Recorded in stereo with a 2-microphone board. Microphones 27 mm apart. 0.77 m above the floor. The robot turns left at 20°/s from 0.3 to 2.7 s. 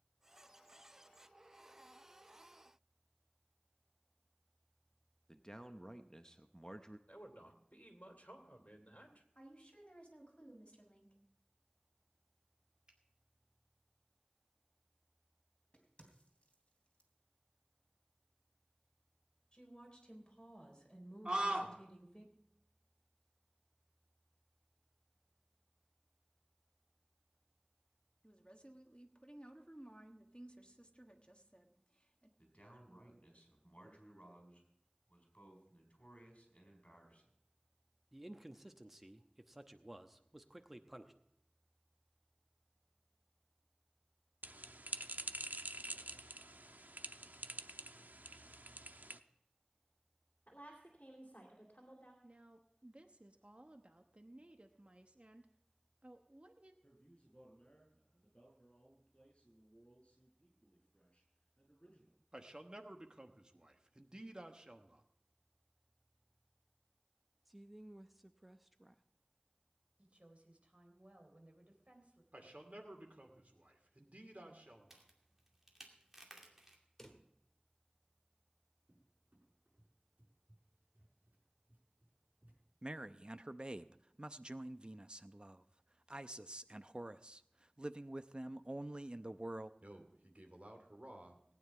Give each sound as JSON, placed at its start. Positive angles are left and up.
{"t": 5.3, "sound": "a man speaking", "side_deg": 20, "distance_m": 0.7}
{"t": 7.1, "sound": "a man speaking", "side_deg": 60, "distance_m": 2.5}
{"t": 9.3, "sound": "a woman speaking", "side_deg": 40, "distance_m": 5.0}
{"t": 12.9, "sound": "a finger snap", "side_deg": -30, "distance_m": 1.9}
{"t": 15.7, "sound": "a crack", "side_deg": 40, "distance_m": 3.0}
{"t": 19.5, "sound": "a woman speaking", "side_deg": 30, "distance_m": 4.0}
{"t": 21.2, "sound": "a scream", "side_deg": -30, "distance_m": 2.0}
{"t": 28.2, "sound": "a woman speaking", "side_deg": 40, "distance_m": 1.6}
{"t": 32.4, "sound": "a man speaking", "side_deg": 45, "distance_m": 5.0}
{"t": 38.1, "sound": "a man speaking", "side_deg": -10, "distance_m": 0.9}
{"t": 44.4, "sound": "a bell", "side_deg": -85, "distance_m": 0.6}
{"t": 50.5, "sound": "a woman speaking", "side_deg": 55, "distance_m": 3.0}
{"t": 52.2, "sound": "a woman speaking", "side_deg": -45, "distance_m": 0.9}
{"t": 56.8, "sound": "a man speaking", "side_deg": 45, "distance_m": 7.5}
{"t": 62.3, "sound": "a man speaking", "side_deg": -30, "distance_m": 1.1}
{"t": 67.5, "sound": "a woman speaking", "side_deg": -5, "distance_m": 0.5}
{"t": 70.0, "sound": "a woman speaking", "side_deg": -40, "distance_m": 3.0}
{"t": 72.3, "sound": "a man speaking", "side_deg": -60, "distance_m": 2.5}
{"t": 74.9, "sound": "a crack", "side_deg": -10, "distance_m": 2.5}
{"t": 77.0, "sound": "a drawer", "side_deg": 15, "distance_m": 1.7}
{"t": 78.9, "sound": "a cupboard door", "side_deg": -80, "distance_m": 5.0}
{"t": 82.8, "sound": "a man speaking", "side_deg": -35, "distance_m": 0.5}
{"t": 89.8, "sound": "a man speaking", "side_deg": -55, "distance_m": 2.5}